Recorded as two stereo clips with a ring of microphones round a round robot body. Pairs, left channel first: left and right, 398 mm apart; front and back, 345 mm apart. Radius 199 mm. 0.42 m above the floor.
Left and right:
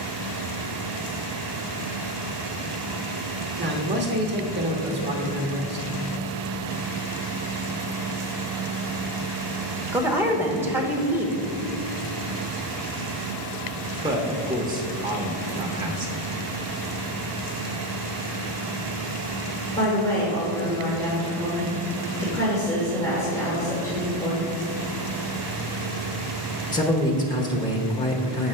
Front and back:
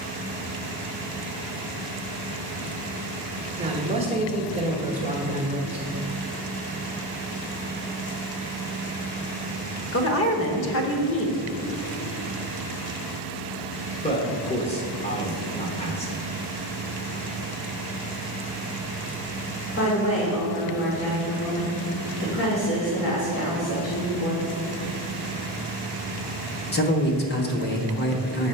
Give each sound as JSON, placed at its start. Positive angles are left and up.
{"t": 3.6, "sound": "a man speaking", "azimuth_deg": -120, "distance_m": 0.9}
{"t": 9.9, "sound": "a woman speaking", "azimuth_deg": -10, "distance_m": 0.9}
{"t": 14.0, "sound": "a man speaking", "azimuth_deg": -35, "distance_m": 0.7}
{"t": 19.7, "sound": "a woman speaking", "azimuth_deg": 10, "distance_m": 1.6}
{"t": 26.7, "sound": "a man speaking", "azimuth_deg": 20, "distance_m": 0.9}